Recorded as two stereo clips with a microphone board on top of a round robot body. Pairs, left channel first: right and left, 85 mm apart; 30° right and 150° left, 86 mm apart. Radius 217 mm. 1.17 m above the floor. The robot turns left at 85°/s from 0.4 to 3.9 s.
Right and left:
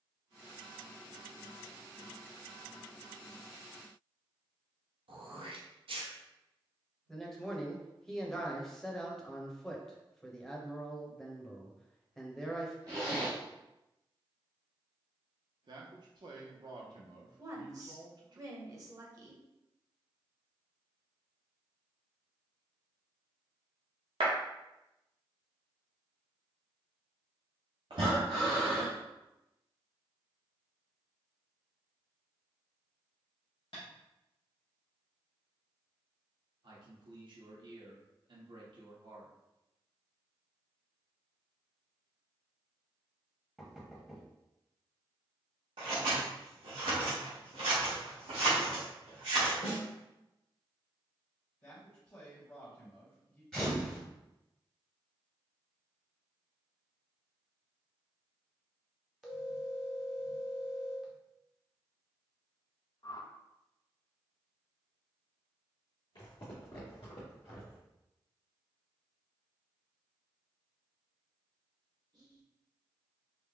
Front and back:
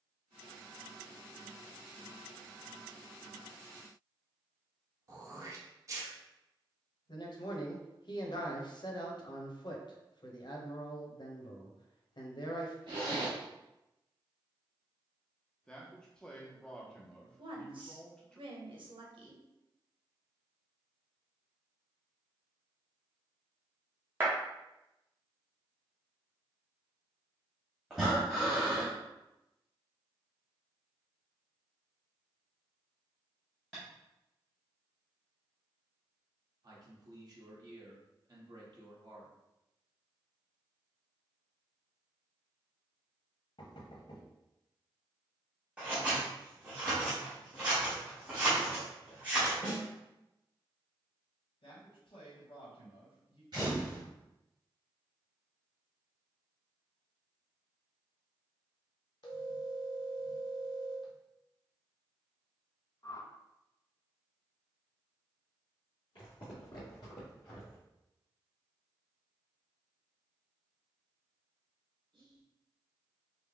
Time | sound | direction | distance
5.1 | throat clearing | 100° left | 0.9 m
7.1 | a man speaking | 5° right | 1.1 m
12.9 | a zipper | 135° left | 0.7 m
15.7 | a man speaking | 50° left | 0.7 m
17.4 | a woman speaking | 140° left | 1.3 m
24.2 | a clap | 85° left | 1.0 m
27.9 | breathing | 70° left | 1.3 m
33.7 | tapping | 110° right | 0.6 m
36.6 | a man speaking | 110° left | 1.7 m
43.6 | knocking | straight ahead | 1.0 m
45.8 | scissors | 75° left | 1.0 m
49.6 | a snare drum | 100° right | 1.1 m
51.6 | a man speaking | 30° right | 1.4 m
53.5 | a camera shutter | straight behind | 1.1 m
59.2 | a phone ringing | 5° left | 0.8 m
63.0 | a whoosh | 60° right | 0.8 m
66.2 | footsteps | 55° right | 1.7 m
72.1 | whispering | 125° left | 2 m